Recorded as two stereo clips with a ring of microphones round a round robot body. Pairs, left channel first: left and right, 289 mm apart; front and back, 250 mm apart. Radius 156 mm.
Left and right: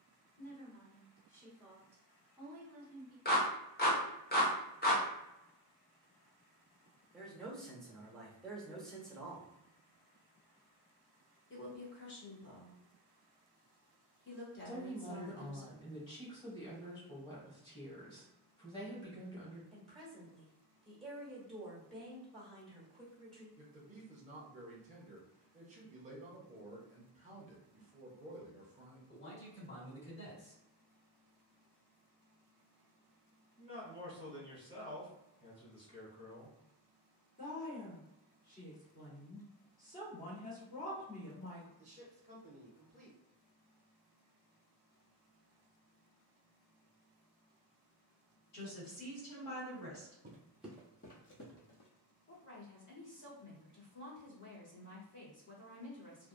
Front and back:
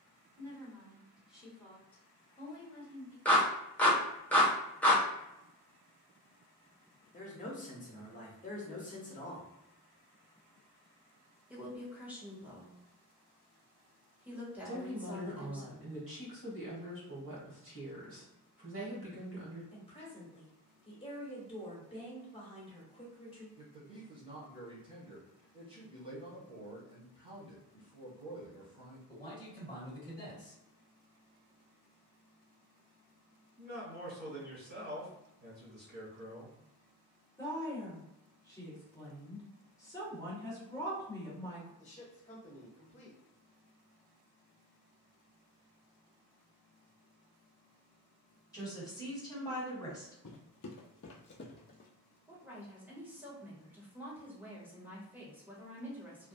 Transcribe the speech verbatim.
Never mind, she thought. Only let him be. There is no sense in our life. There is no sense at all. It will be a crushing blow. He looked at her and saw on, and the cheeks of the others were wet with tears, for they had begun to under... And presently, the area door banged behind her quick retreat. If the beef is not very tender, it should be laid on a board and pounded before broiling or frying. But why do you combine with the cadets? Not more so than yourself, answered the Scarecrow. Sire, she exclaimed, someone has robbed me of my... The ship's company complete. Joseph seized him by the wrist. What right has any soap maker to flaunt his wares in my face, whether I'm interested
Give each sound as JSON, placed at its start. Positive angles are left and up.
{"t": 0.4, "sound": "a woman speaking", "azimuth_deg": 115, "distance_m": 1.2}
{"t": 3.2, "sound": "a clap", "azimuth_deg": 80, "distance_m": 0.9}
{"t": 7.1, "sound": "a man speaking", "azimuth_deg": 5, "distance_m": 1.0}
{"t": 11.5, "sound": "a woman speaking", "azimuth_deg": 100, "distance_m": 1.2}
{"t": 14.7, "sound": "a woman speaking", "azimuth_deg": 165, "distance_m": 1.7}
{"t": 19.7, "sound": "a woman speaking", "azimuth_deg": 5, "distance_m": 1.4}
{"t": 23.6, "sound": "a man speaking", "azimuth_deg": -130, "distance_m": 0.9}
{"t": 29.1, "sound": "a man speaking", "azimuth_deg": 70, "distance_m": 1.9}
{"t": 33.6, "sound": "a man speaking", "azimuth_deg": 155, "distance_m": 2.0}
{"t": 37.4, "sound": "a woman speaking", "azimuth_deg": 65, "distance_m": 1.5}
{"t": 41.8, "sound": "a man speaking", "azimuth_deg": -40, "distance_m": 1.1}
{"t": 48.5, "sound": "a woman speaking", "azimuth_deg": 75, "distance_m": 1.9}
{"t": 50.2, "sound": "footsteps", "azimuth_deg": -35, "distance_m": 0.5}
{"t": 52.3, "sound": "a woman speaking", "azimuth_deg": 100, "distance_m": 1.2}